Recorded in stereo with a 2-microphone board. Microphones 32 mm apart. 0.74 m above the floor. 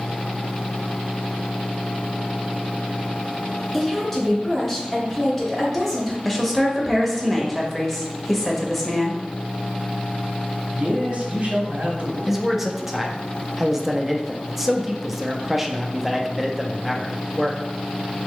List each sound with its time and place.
3.7 s a woman speaking: 15° left (ahead or behind), 1.3 m
6.2 s a woman speaking: 10° left (ahead or behind), 0.9 m
10.7 s a man speaking: 45° right (ahead or behind), 0.9 m
12.3 s a man speaking: 5° right (ahead or behind), 0.5 m